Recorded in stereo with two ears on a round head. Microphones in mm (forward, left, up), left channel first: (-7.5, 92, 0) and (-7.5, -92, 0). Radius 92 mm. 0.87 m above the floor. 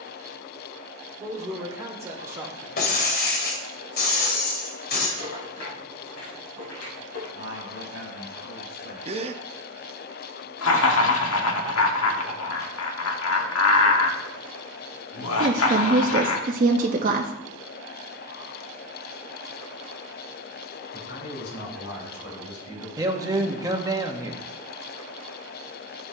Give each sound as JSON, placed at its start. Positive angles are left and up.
{"t": 1.2, "sound": "a man speaking", "side_deg": -15, "distance_m": 2.5}
{"t": 2.8, "sound": "breaking glass", "side_deg": 50, "distance_m": 2.5}
{"t": 5.2, "sound": "a rattle", "side_deg": 85, "distance_m": 4.0}
{"t": 7.3, "sound": "a man speaking", "side_deg": 70, "distance_m": 4.0}
{"t": 9.1, "sound": "a gasp", "side_deg": -30, "distance_m": 0.7}
{"t": 10.6, "sound": "laughter", "side_deg": 75, "distance_m": 1.8}
{"t": 15.4, "sound": "a woman speaking", "side_deg": -45, "distance_m": 0.9}
{"t": 20.9, "sound": "a man speaking", "side_deg": 65, "distance_m": 4.5}
{"t": 23.0, "sound": "a man speaking", "side_deg": -20, "distance_m": 1.2}